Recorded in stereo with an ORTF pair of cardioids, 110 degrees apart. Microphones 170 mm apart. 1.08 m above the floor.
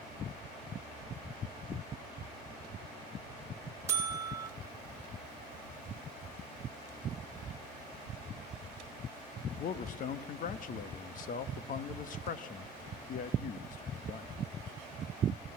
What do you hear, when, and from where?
3.9 s a buzzer: 15° right, 2.5 m
9.6 s a man speaking: 50° left, 1.2 m